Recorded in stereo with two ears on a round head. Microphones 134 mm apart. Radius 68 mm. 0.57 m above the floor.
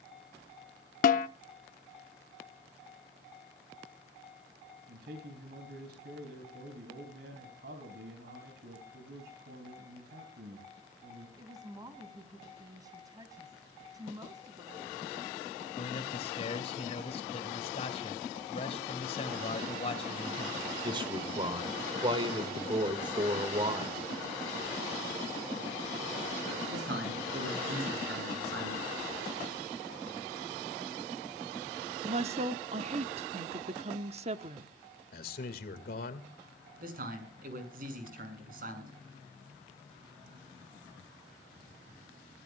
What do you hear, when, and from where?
1.0 s a snare drum: 55° left (ahead or behind), 0.8 m
4.9 s a man speaking: 70° right (ahead or behind), 4 m
11.4 s a woman speaking: 25° right (ahead or behind), 3.5 m
15.8 s a man speaking: 40° left (ahead or behind), 2.5 m
20.8 s a man speaking: 30° right (ahead or behind), 2.5 m
26.7 s a man speaking: 75° right (ahead or behind), 7 m
32.0 s a woman speaking: 40° right (ahead or behind), 0.8 m
35.1 s a man speaking: 60° left (ahead or behind), 2.5 m
36.8 s a man speaking: 60° right (ahead or behind), 7 m